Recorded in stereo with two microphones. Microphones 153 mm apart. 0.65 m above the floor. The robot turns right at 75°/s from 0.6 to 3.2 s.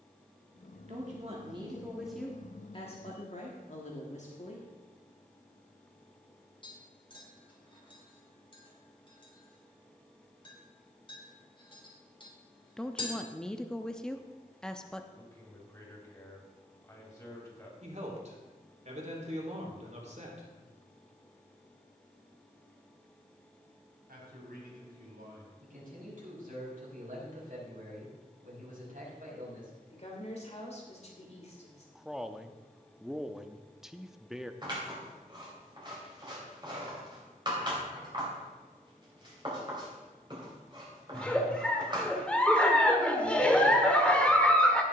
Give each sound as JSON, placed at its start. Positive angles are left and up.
{"t": 0.9, "sound": "a woman speaking", "azimuth_deg": -95, "distance_m": 1.6}
{"t": 6.6, "sound": "tapping", "side_deg": 35, "distance_m": 3.0}
{"t": 12.8, "sound": "a woman speaking", "side_deg": 5, "distance_m": 0.7}
{"t": 15.2, "sound": "a man speaking", "side_deg": 20, "distance_m": 3.5}
{"t": 17.8, "sound": "a man speaking", "side_deg": -50, "distance_m": 2.5}
{"t": 24.1, "sound": "a man speaking", "side_deg": -75, "distance_m": 4.0}
{"t": 25.6, "sound": "a man speaking", "side_deg": -60, "distance_m": 5.0}
{"t": 29.9, "sound": "a woman speaking", "side_deg": 45, "distance_m": 2.5}
{"t": 31.9, "sound": "a man speaking", "side_deg": -5, "distance_m": 0.7}
{"t": 34.6, "sound": "scissors", "side_deg": -30, "distance_m": 4.0}
{"t": 41.1, "sound": "a giggle", "side_deg": 5, "distance_m": 1.2}